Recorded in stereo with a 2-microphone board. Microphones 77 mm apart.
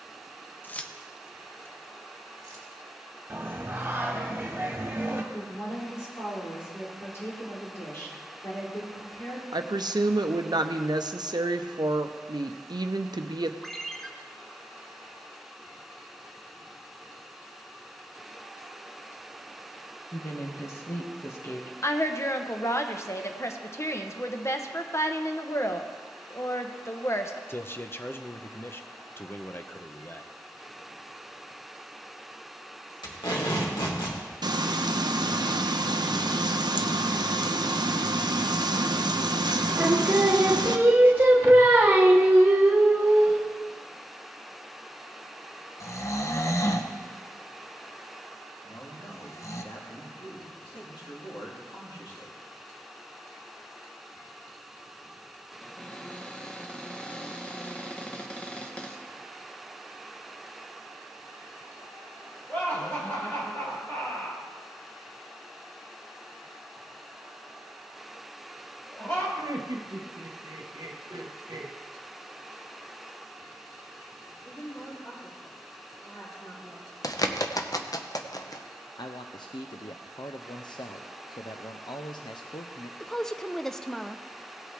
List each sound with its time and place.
0.6 s keys jangling: 25° left (ahead or behind), 0.7 m; by 2.7 s 50° right (ahead or behind), 1.7 m
3.3 s singing: 30° right (ahead or behind), 1.5 m
5.3 s a woman speaking: 35° left (ahead or behind), 3.5 m
9.5 s a woman speaking: 65° right (ahead or behind), 0.7 m
13.6 s a ringtone: 5° left (ahead or behind), 0.9 m
20.1 s a woman speaking: 40° left (ahead or behind), 1.6 m
21.8 s a woman speaking: 40° left (ahead or behind), 0.9 m
27.5 s a man speaking: 30° left (ahead or behind), 0.6 m
33.0 s tape being pulled: 80° left, 2.5 m
34.4 s frying: 65° right (ahead or behind), 0.7 m
39.8 s singing: 25° right (ahead or behind), 1.0 m
45.8 s snoring: 40° left (ahead or behind), 0.7 m
48.6 s a man speaking: 85° left, 2.5 m
55.6 s a cupboard door: 20° left (ahead or behind), 1.1 m
62.5 s laughter: 25° left (ahead or behind), 5 m
69.4 s laughter: 70° right (ahead or behind), 1.1 m
74.4 s a woman speaking: 65° left (ahead or behind), 2.5 m
77.0 s a bird: 50° left (ahead or behind), 0.7 m
79.0 s a man speaking: 75° left (ahead or behind), 0.5 m
83.0 s a woman speaking: 10° left (ahead or behind), 0.6 m